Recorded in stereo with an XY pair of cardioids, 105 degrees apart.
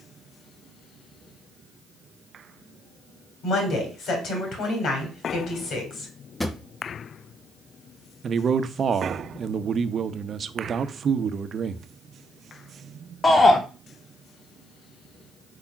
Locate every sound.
3.4 s a woman speaking: 65° left, 4 m
6.4 s a drawer: 15° left, 1.0 m
8.2 s a man speaking: 45° right, 0.9 m
13.2 s a shout: 30° left, 1.1 m